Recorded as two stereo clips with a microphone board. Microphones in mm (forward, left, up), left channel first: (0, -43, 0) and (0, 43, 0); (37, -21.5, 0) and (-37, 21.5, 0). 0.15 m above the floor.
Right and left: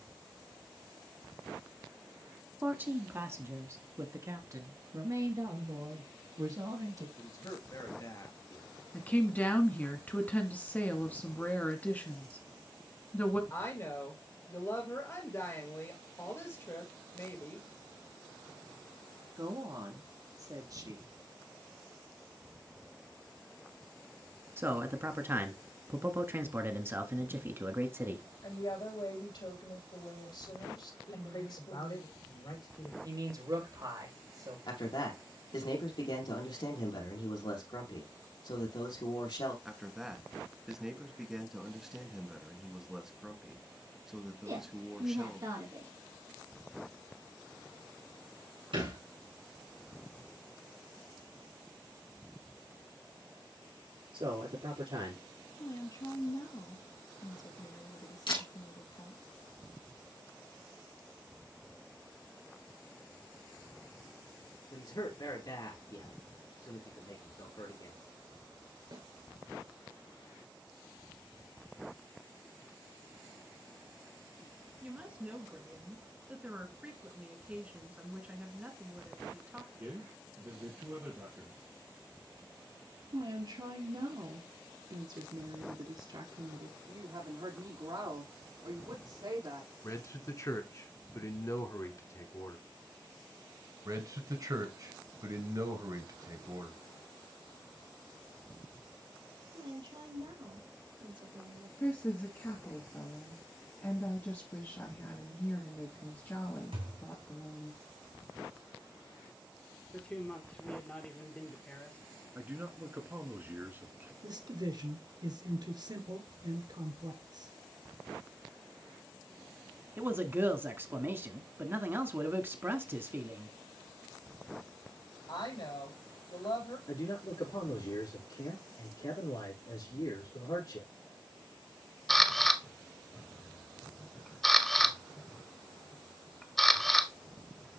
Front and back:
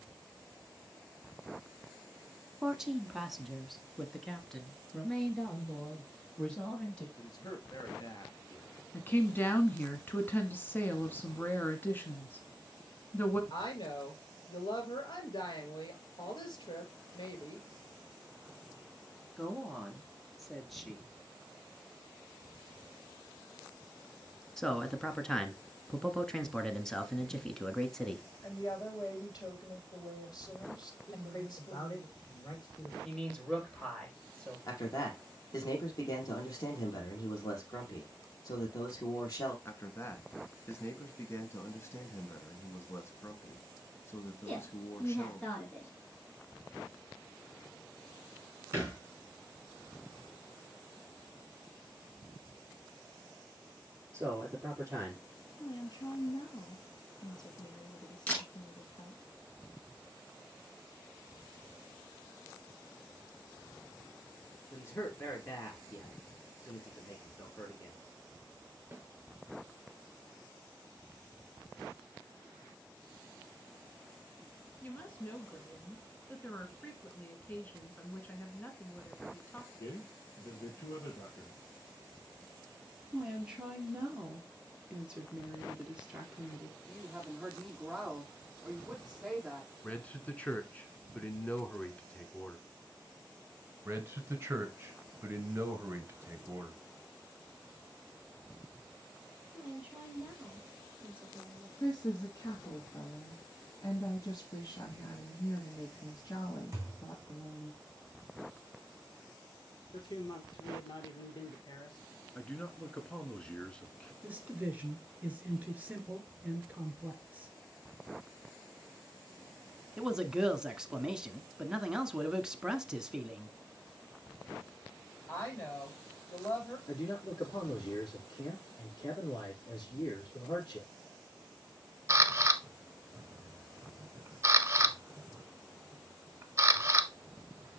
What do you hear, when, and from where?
2.6 s a woman speaking: 85° left, 1.2 m; by 7.1 s 50° left, 3 m
7.2 s a man speaking: 55° right, 2 m
8.9 s a woman speaking: 50° right, 1.3 m
13.5 s a woman speaking: 35° right, 3.5 m
19.4 s a woman speaking: 60° left, 2 m
24.6 s a man speaking: 50° left, 1.3 m
28.4 s a woman speaking: 65° right, 5.5 m
31.1 s a man speaking: 75° right, 5 m
33.0 s a man speaking: 55° left, 4.5 m
34.7 s a man speaking: 70° right, 4 m
39.6 s a man speaking: 10° left, 1.7 m
44.5 s a woman speaking: 55° left, 4 m
48.7 s a thud: 90° left, 5 m
54.1 s a man speaking: 95° left, 5.5 m
55.6 s a woman speaking: 55° right, 3.5 m
58.3 s a camera shutter: 95° right, 4.5 m
64.7 s a man speaking: 75° right, 2.5 m
68.9 s a snare drum: 90° left, 2.0 m
74.8 s a woman speaking: 25° left, 1.9 m
79.7 s a man speaking: 35° left, 2.5 m
83.1 s a woman speaking: 70° left, 2.5 m
86.9 s a woman speaking: 60° left, 5 m
89.8 s a man speaking: 90° right, 1.4 m
93.8 s a man speaking: 100° left, 1.8 m
99.5 s a woman speaking: 80° left, 4.5 m
101.8 s a woman speaking: 45° right, 2 m
106.7 s a thud: 95° left, 3 m
109.9 s a man speaking: 15° right, 3 m
112.3 s a man speaking: 40° left, 1.6 m
114.2 s a man speaking: 85° left, 1.9 m
120.0 s a man speaking: 80° left, 1.1 m
125.3 s a woman speaking: 90° right, 5 m
126.9 s a man speaking: 65° right, 4.5 m
132.1 s a camera shutter: 175° right, 0.9 m